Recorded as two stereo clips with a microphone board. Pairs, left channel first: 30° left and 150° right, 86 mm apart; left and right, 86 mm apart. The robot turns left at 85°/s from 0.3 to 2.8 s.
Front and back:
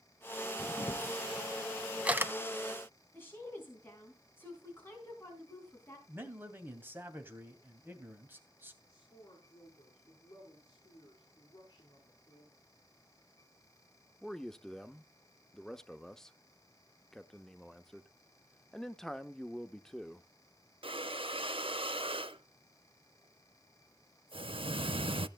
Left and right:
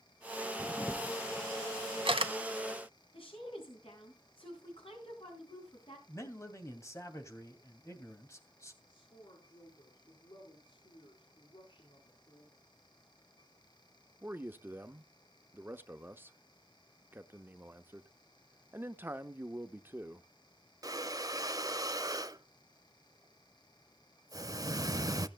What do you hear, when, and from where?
0.6 s a camera shutter: 55° left, 1.1 m; by 2.3 s 95° right, 1.1 m
3.1 s a woman speaking: 95° left, 4.5 m
6.1 s a man speaking: 145° left, 2.5 m
8.8 s a woman speaking: 75° left, 6 m
14.2 s a man speaking: 50° right, 0.8 m
20.8 s breathing: 140° right, 0.6 m